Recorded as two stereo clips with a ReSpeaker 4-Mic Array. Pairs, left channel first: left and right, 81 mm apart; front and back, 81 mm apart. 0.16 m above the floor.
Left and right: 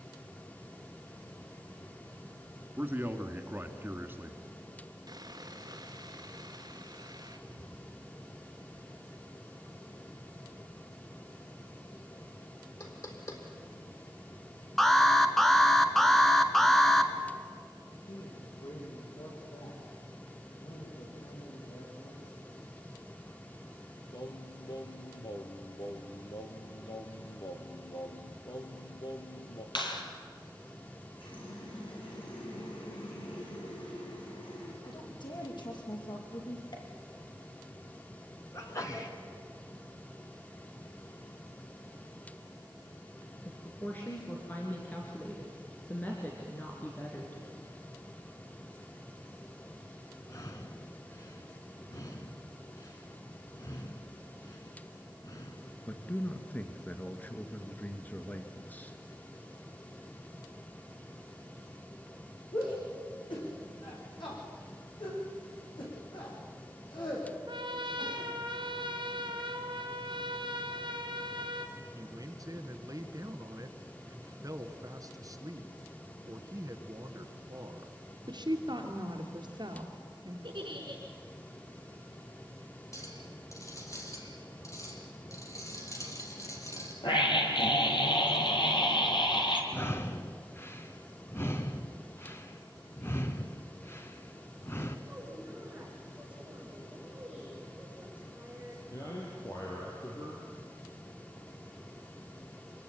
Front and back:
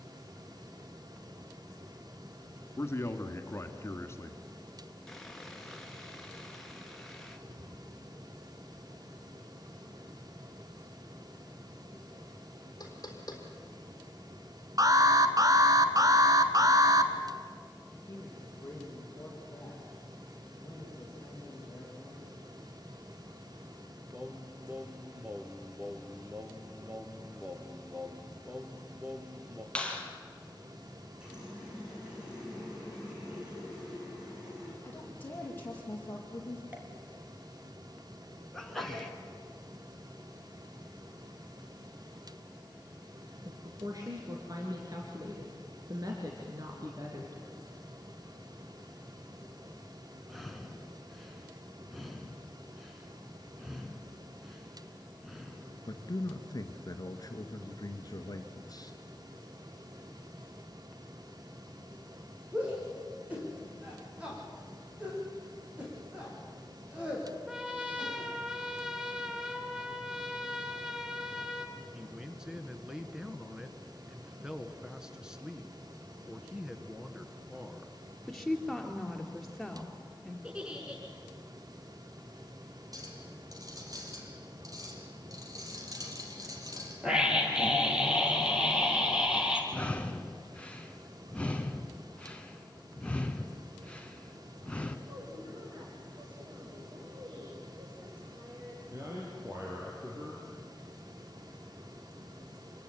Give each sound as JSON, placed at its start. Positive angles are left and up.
{"t": 2.8, "sound": "a man speaking", "azimuth_deg": -40, "distance_m": 1.7}
{"t": 5.1, "sound": "sawing", "azimuth_deg": -85, "distance_m": 1.8}
{"t": 7.5, "sound": "a cupboard door", "azimuth_deg": 180, "distance_m": 9.0}
{"t": 12.8, "sound": "knocking", "azimuth_deg": 40, "distance_m": 4.0}
{"t": 14.8, "sound": "an alarm", "azimuth_deg": 175, "distance_m": 1.4}
{"t": 17.9, "sound": "a man speaking", "azimuth_deg": 70, "distance_m": 6.5}
{"t": 24.1, "sound": "singing", "azimuth_deg": 110, "distance_m": 1.3}
{"t": 29.8, "sound": "a clap", "azimuth_deg": 75, "distance_m": 3.0}
{"t": 31.2, "sound": "a running tap", "azimuth_deg": 100, "distance_m": 6.5}
{"t": 34.8, "sound": "a woman speaking", "azimuth_deg": 65, "distance_m": 5.5}
{"t": 36.7, "sound": "a pop", "azimuth_deg": 115, "distance_m": 3.0}
{"t": 38.5, "sound": "a sneeze", "azimuth_deg": 85, "distance_m": 2.0}
{"t": 43.5, "sound": "a woman speaking", "azimuth_deg": 155, "distance_m": 2.5}
{"t": 50.3, "sound": "breathing", "azimuth_deg": 90, "distance_m": 2.0}
{"t": 55.8, "sound": "a man speaking", "azimuth_deg": 25, "distance_m": 1.7}
{"t": 62.5, "sound": "a shout", "azimuth_deg": 105, "distance_m": 8.5}
{"t": 67.5, "sound": "a trumpet", "azimuth_deg": -105, "distance_m": 3.5}
{"t": 71.8, "sound": "a man speaking", "azimuth_deg": -100, "distance_m": 1.6}
{"t": 78.3, "sound": "a woman speaking", "azimuth_deg": -90, "distance_m": 2.5}
{"t": 80.4, "sound": "a giggle", "azimuth_deg": -105, "distance_m": 5.0}
{"t": 82.9, "sound": "a clink", "azimuth_deg": 140, "distance_m": 3.5}
{"t": 87.0, "sound": "a scream", "azimuth_deg": 100, "distance_m": 4.5}
{"t": 89.7, "sound": "breathing", "azimuth_deg": 65, "distance_m": 1.4}
{"t": 95.1, "sound": "a woman speaking", "azimuth_deg": -165, "distance_m": 8.5}
{"t": 98.9, "sound": "a man speaking", "azimuth_deg": 135, "distance_m": 3.5}